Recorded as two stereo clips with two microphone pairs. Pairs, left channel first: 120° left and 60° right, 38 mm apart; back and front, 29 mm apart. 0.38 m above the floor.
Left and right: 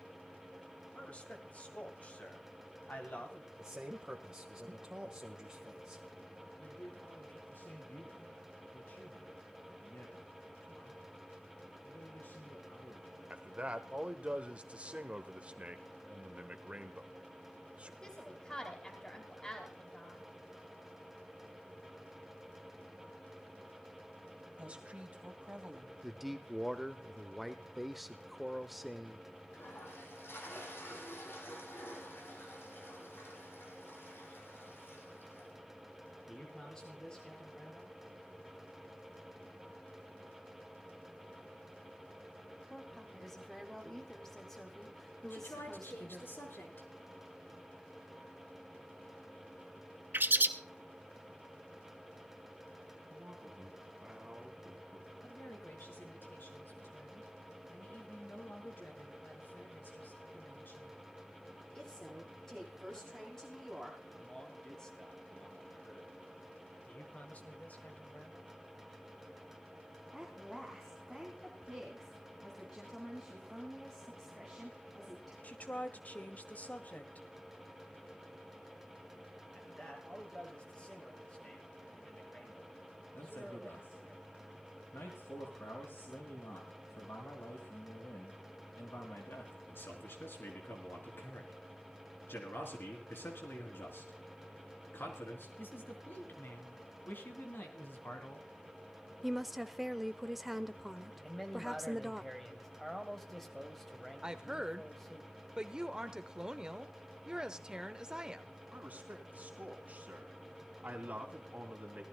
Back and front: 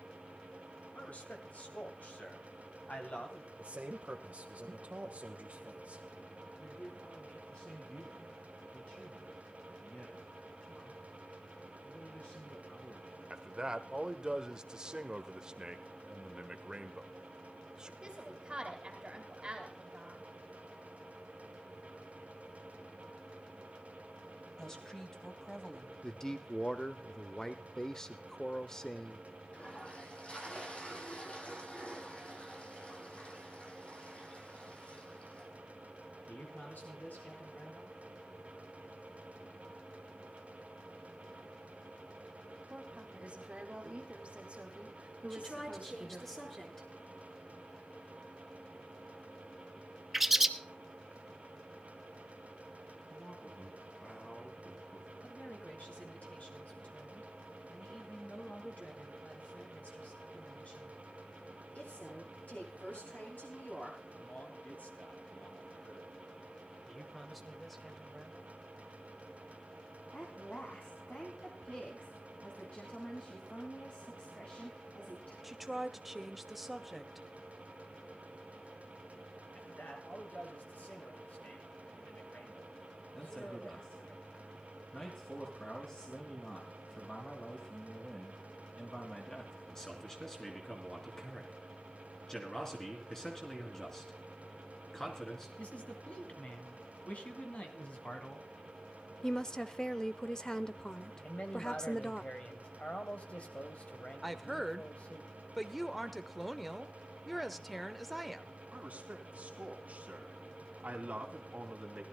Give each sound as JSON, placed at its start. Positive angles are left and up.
{"t": 0.9, "sound": "a man speaking", "azimuth_deg": 170, "distance_m": 2.5}
{"t": 3.6, "sound": "a man speaking", "azimuth_deg": 0, "distance_m": 1.5}
{"t": 6.6, "sound": "a man speaking", "azimuth_deg": 145, "distance_m": 5.0}
{"t": 13.3, "sound": "a man speaking", "azimuth_deg": -40, "distance_m": 1.1}
{"t": 18.0, "sound": "a woman speaking", "azimuth_deg": 55, "distance_m": 2.0}
{"t": 24.6, "sound": "a woman speaking", "azimuth_deg": -115, "distance_m": 3.0}
{"t": 26.0, "sound": "a man speaking", "azimuth_deg": -145, "distance_m": 0.9}
{"t": 29.5, "sound": "a toilet flushing", "azimuth_deg": 135, "distance_m": 3.0}
{"t": 36.3, "sound": "a man speaking", "azimuth_deg": -170, "distance_m": 6.5}
{"t": 42.7, "sound": "a woman speaking", "azimuth_deg": 45, "distance_m": 2.0}
{"t": 45.3, "sound": "a woman speaking", "azimuth_deg": 105, "distance_m": 5.5}
{"t": 50.1, "sound": "a bird", "azimuth_deg": -90, "distance_m": 0.6}
{"t": 53.1, "sound": "a man speaking", "azimuth_deg": -120, "distance_m": 4.5}
{"t": 55.2, "sound": "a woman speaking", "azimuth_deg": 145, "distance_m": 5.0}
{"t": 61.8, "sound": "a woman speaking", "azimuth_deg": -165, "distance_m": 9.0}
{"t": 64.2, "sound": "a man speaking", "azimuth_deg": -170, "distance_m": 3.0}
{"t": 66.9, "sound": "a man speaking", "azimuth_deg": 95, "distance_m": 1.8}
{"t": 70.1, "sound": "a woman speaking", "azimuth_deg": -150, "distance_m": 3.0}
{"t": 75.4, "sound": "a woman speaking", "azimuth_deg": 85, "distance_m": 1.3}
{"t": 79.5, "sound": "a man speaking", "azimuth_deg": -175, "distance_m": 6.0}
{"t": 83.1, "sound": "a man speaking", "azimuth_deg": 115, "distance_m": 5.0}
{"t": 89.7, "sound": "a man speaking", "azimuth_deg": 110, "distance_m": 4.0}
{"t": 95.6, "sound": "a man speaking", "azimuth_deg": 140, "distance_m": 2.5}
{"t": 99.2, "sound": "a woman speaking", "azimuth_deg": -145, "distance_m": 0.9}
{"t": 101.2, "sound": "a man speaking", "azimuth_deg": -155, "distance_m": 2.0}
{"t": 104.2, "sound": "a woman speaking", "azimuth_deg": -100, "distance_m": 1.0}
{"t": 108.7, "sound": "a man speaking", "azimuth_deg": -15, "distance_m": 3.0}